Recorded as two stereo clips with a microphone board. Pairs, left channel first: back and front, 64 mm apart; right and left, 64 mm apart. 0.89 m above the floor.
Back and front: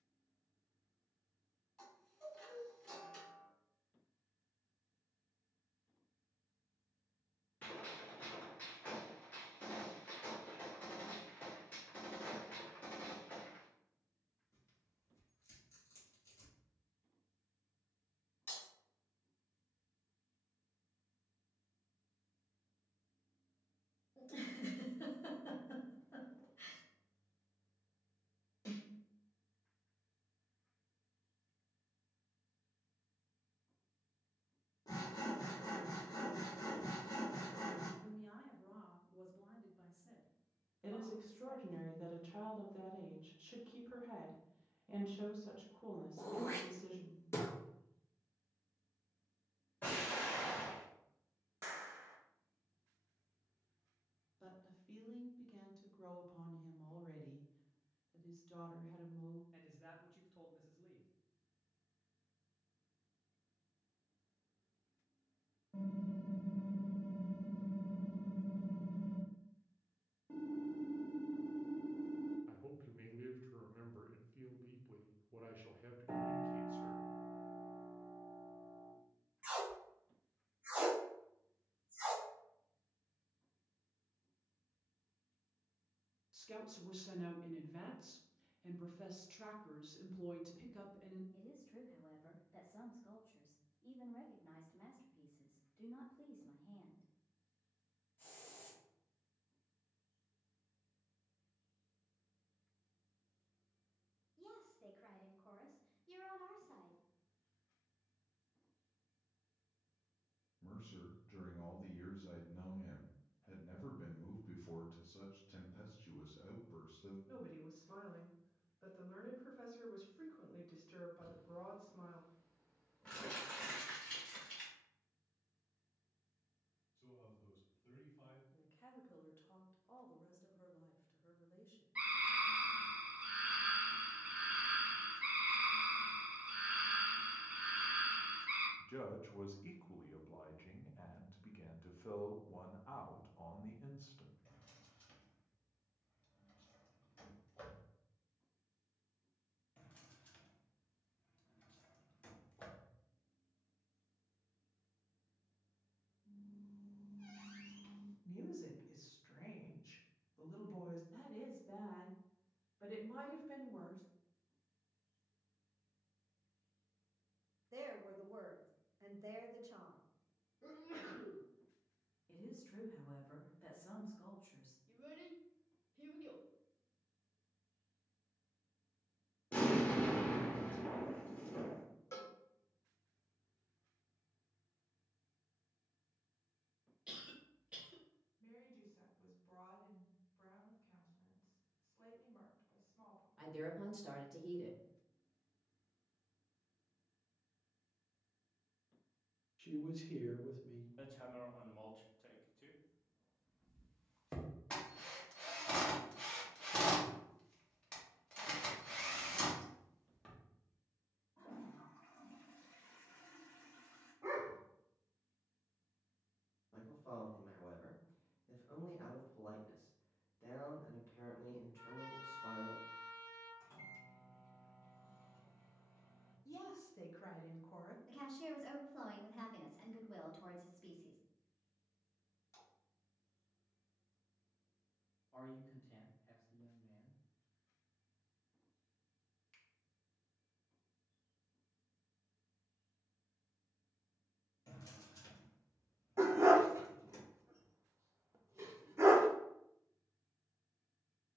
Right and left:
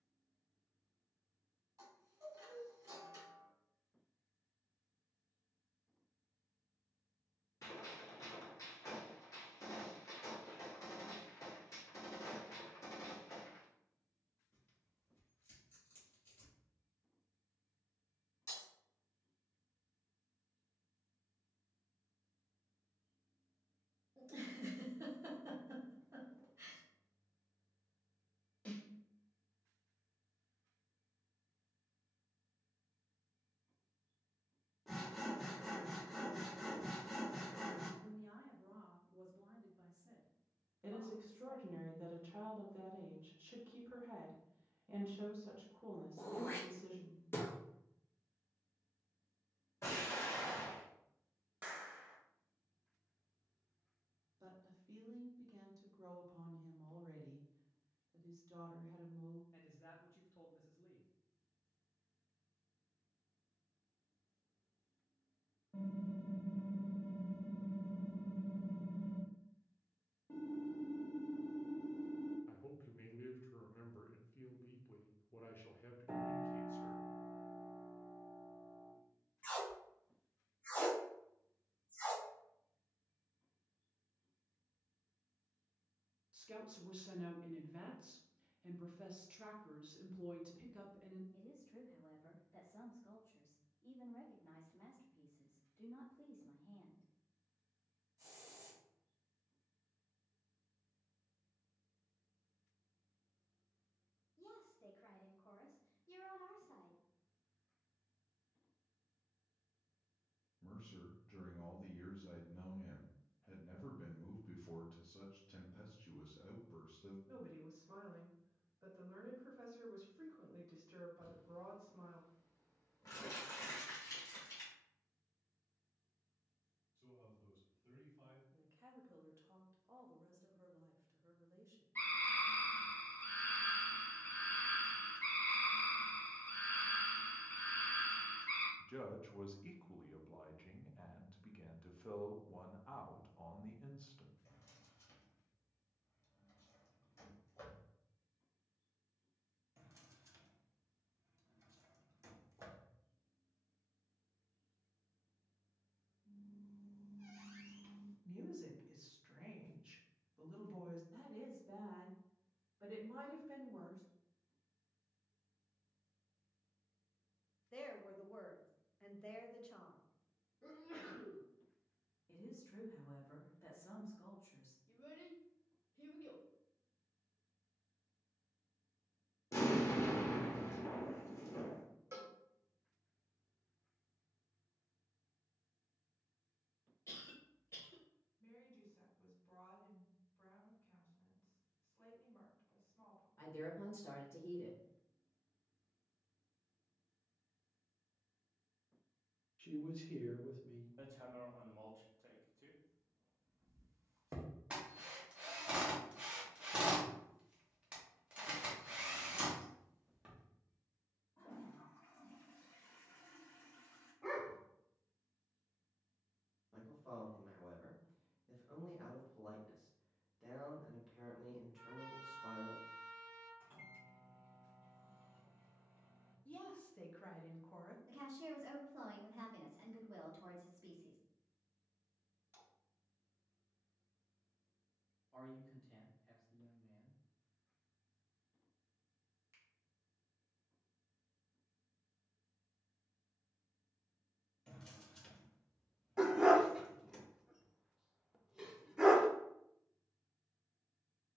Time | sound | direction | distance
1.8 | a chime | 105° left | 1.5 m
7.6 | a gunshot | 115° right | 1.2 m
14.5 | tearing paper | 140° right | 1.6 m
18.5 | breaking glass | 125° right | 1.8 m
24.2 | a giggle | 130° left | 0.9 m
28.6 | a snare drum | 150° right | 2.0 m
34.9 | sawing | 175° right | 0.9 m
38.0 | a woman speaking | 95° left | 1.1 m
40.8 | a woman speaking | 65° left | 1.0 m
46.2 | throat clearing | 140° right | 0.6 m
49.8 | an explosion | 120° right | 1.7 m
51.6 | a clap | 35° left | 0.8 m
54.4 | a woman speaking | 100° left | 1.0 m
59.5 | a man speaking | 95° right | 0.5 m
65.7 | typing on a keyboard | 130° right | 1.0 m
72.5 | a man speaking | 55° right | 0.5 m
76.1 | a piano | 40° left | 0.6 m
79.4 | tape being pulled | 50° right | 0.7 m
86.3 | a woman speaking | 65° left | 0.6 m
91.3 | a woman speaking | 130° right | 1.9 m
98.2 | a hiss | 120° left | 0.9 m
104.4 | a woman speaking | 100° right | 0.8 m
110.6 | a man speaking | 150° right | 0.6 m
117.3 | a woman speaking | 105° left | 1.4 m
121.2 | crumpling | 105° right | 1.4 m
127.0 | a man speaking | 140° left | 1.8 m
128.5 | a woman speaking | 130° left | 0.8 m
131.9 | a scream | 60° right | 1.2 m
138.8 | a man speaking | 150° right | 0.5 m
144.4 | a drawer | 115° right | 1.0 m
149.8 | a drawer | 115° left | 0.6 m
156.2 | a squeak | 125° left | 1.4 m
158.2 | a woman speaking | 165° left | 1.0 m
161.1 | a woman speaking | 125° left | 1.5 m
167.7 | a woman speaking | 20° right | 0.6 m
170.6 | a sneeze | 165° right | 1.6 m
172.3 | a woman speaking | 125° right | 1.1 m
174.9 | a child speaking | 65° right | 0.8 m
179.5 | an explosion | 115° right | 0.8 m
182.1 | a cowbell | 135° left | 0.5 m
187.1 | a cough | 70° right | 1.0 m
188.4 | a woman speaking | 140° right | 2.0 m
193.4 | a woman speaking | 85° right | 1.1 m
199.6 | a man speaking | 100° right | 0.7 m
201.0 | hammering | 105° left | 0.7 m
204.7 | a drill | 135° left | 1.0 m
211.4 | a toilet flushing | 130° right | 1.3 m
214.2 | a dog barking | 5° left | 0.6 m
216.7 | a man speaking | straight behind | 0.9 m
221.8 | a trumpet | 165° right | 0.9 m
223.6 | a microwave | 150° left | 1.0 m
226.4 | a woman speaking | 155° right | 0.8 m
228.1 | a woman speaking | 100° left | 1.2 m
232.5 | a splash | 140° left | 1.4 m
235.3 | a man speaking | 165° right | 1.1 m
239.5 | a finger snap | 115° left | 0.9 m
244.7 | a drawer | 170° right | 1.0 m
246.2 | a dog barking | 20° left | 0.5 m